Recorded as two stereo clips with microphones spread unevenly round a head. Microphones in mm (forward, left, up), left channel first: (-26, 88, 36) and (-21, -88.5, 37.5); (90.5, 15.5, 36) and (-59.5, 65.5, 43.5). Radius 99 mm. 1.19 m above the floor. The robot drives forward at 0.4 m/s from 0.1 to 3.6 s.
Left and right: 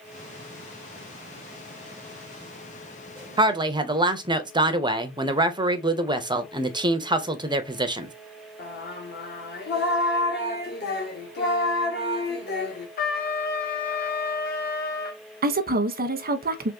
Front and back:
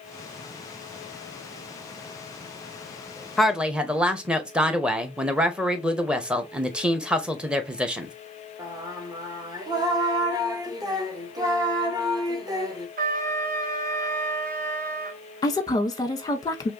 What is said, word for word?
Hardly had the last notes died away when the referee blew the whistle and the teams hustled to their positions. I suppose that is how black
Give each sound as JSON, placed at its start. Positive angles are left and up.
{"t": 3.4, "sound": "a woman speaking", "azimuth_deg": -95, "distance_m": 0.6}
{"t": 8.6, "sound": "singing", "azimuth_deg": 95, "distance_m": 0.9}
{"t": 13.0, "sound": "a trumpet", "azimuth_deg": 125, "distance_m": 0.5}
{"t": 15.4, "sound": "a woman speaking", "azimuth_deg": -80, "distance_m": 0.7}